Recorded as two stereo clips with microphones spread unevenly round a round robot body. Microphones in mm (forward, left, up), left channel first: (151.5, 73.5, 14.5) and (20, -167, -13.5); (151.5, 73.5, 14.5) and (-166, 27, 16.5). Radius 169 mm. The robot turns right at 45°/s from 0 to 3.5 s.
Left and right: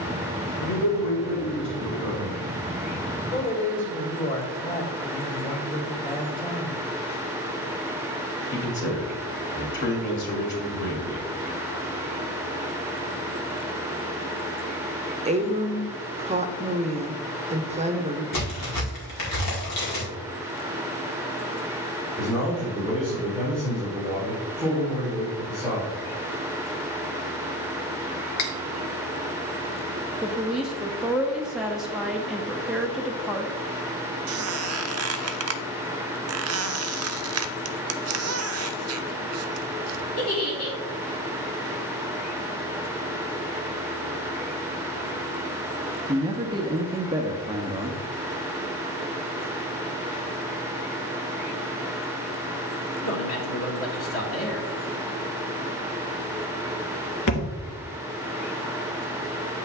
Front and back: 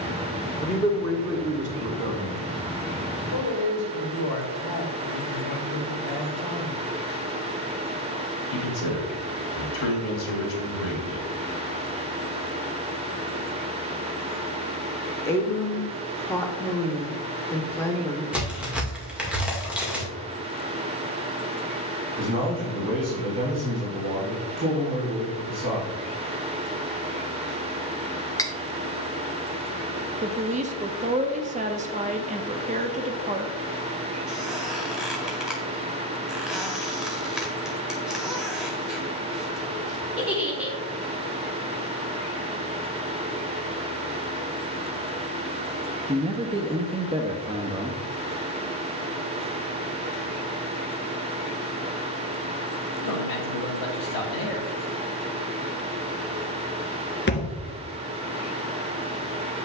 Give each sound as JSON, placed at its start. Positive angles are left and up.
{"t": 0.6, "sound": "a man speaking", "azimuth_deg": 75, "distance_m": 1.4}
{"t": 3.3, "sound": "a man speaking", "azimuth_deg": 5, "distance_m": 2.5}
{"t": 8.5, "sound": "a man speaking", "azimuth_deg": 15, "distance_m": 2.5}
{"t": 15.2, "sound": "a woman speaking", "azimuth_deg": -70, "distance_m": 0.8}
{"t": 18.3, "sound": "a crack", "azimuth_deg": 100, "distance_m": 2.0}
{"t": 22.2, "sound": "a man speaking", "azimuth_deg": 155, "distance_m": 3.0}
{"t": 28.4, "sound": "cutlery clinking", "azimuth_deg": 90, "distance_m": 0.8}
{"t": 30.2, "sound": "a woman speaking", "azimuth_deg": 170, "distance_m": 0.5}
{"t": 34.3, "sound": "a squeak", "azimuth_deg": -85, "distance_m": 0.5}
{"t": 40.2, "sound": "a giggle", "azimuth_deg": 105, "distance_m": 2.0}
{"t": 46.1, "sound": "a man speaking", "azimuth_deg": -130, "distance_m": 0.7}
{"t": 53.0, "sound": "a man speaking", "azimuth_deg": 25, "distance_m": 2.0}
{"t": 57.3, "sound": "a thud", "azimuth_deg": 65, "distance_m": 1.8}